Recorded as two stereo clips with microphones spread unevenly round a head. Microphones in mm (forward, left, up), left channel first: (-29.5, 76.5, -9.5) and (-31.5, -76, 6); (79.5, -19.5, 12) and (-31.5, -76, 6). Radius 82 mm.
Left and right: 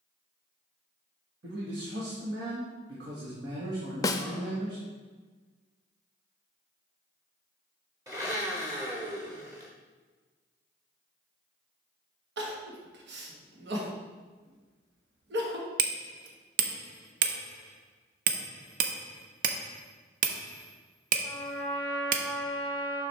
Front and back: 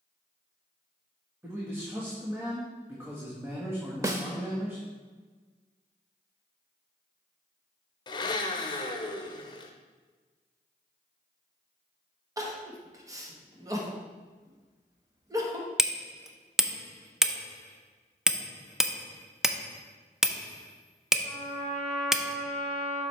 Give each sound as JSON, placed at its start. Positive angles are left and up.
{"t": 1.4, "sound": "a man speaking", "azimuth_deg": -85, "distance_m": 1.5}
{"t": 4.0, "sound": "a snare drum", "azimuth_deg": 150, "distance_m": 0.7}
{"t": 8.1, "sound": "a blender", "azimuth_deg": -20, "distance_m": 1.0}
{"t": 12.4, "sound": "crying", "azimuth_deg": -95, "distance_m": 1.3}
{"t": 15.8, "sound": "hammering", "azimuth_deg": -70, "distance_m": 0.8}
{"t": 21.2, "sound": "a trumpet", "azimuth_deg": 170, "distance_m": 2.5}